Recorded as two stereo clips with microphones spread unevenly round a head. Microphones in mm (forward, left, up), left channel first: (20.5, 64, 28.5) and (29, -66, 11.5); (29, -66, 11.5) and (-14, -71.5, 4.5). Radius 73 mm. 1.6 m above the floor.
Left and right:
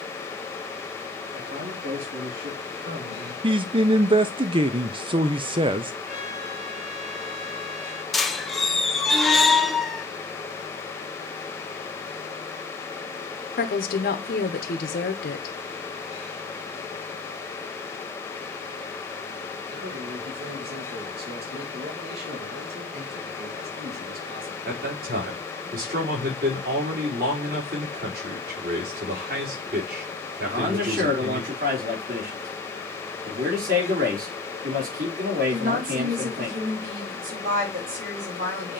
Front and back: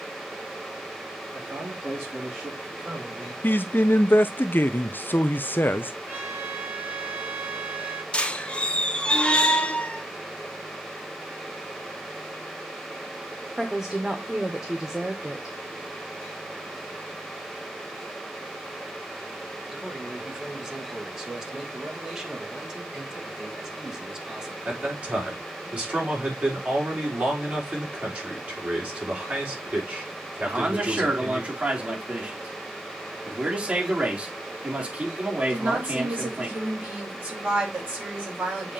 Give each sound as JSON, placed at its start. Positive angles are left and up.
{"t": 1.3, "sound": "a man speaking", "azimuth_deg": -120, "distance_m": 3.0}
{"t": 3.4, "sound": "a man speaking", "azimuth_deg": -40, "distance_m": 0.5}
{"t": 6.1, "sound": "a trumpet", "azimuth_deg": -125, "distance_m": 3.5}
{"t": 8.1, "sound": "a squeak", "azimuth_deg": 20, "distance_m": 0.5}
{"t": 13.6, "sound": "a woman speaking", "azimuth_deg": 100, "distance_m": 1.0}
{"t": 19.7, "sound": "a man speaking", "azimuth_deg": -95, "distance_m": 2.0}
{"t": 24.6, "sound": "a man speaking", "azimuth_deg": -110, "distance_m": 3.5}
{"t": 30.4, "sound": "a man speaking", "azimuth_deg": -110, "distance_m": 3.5}
{"t": 35.5, "sound": "a woman speaking", "azimuth_deg": -115, "distance_m": 4.0}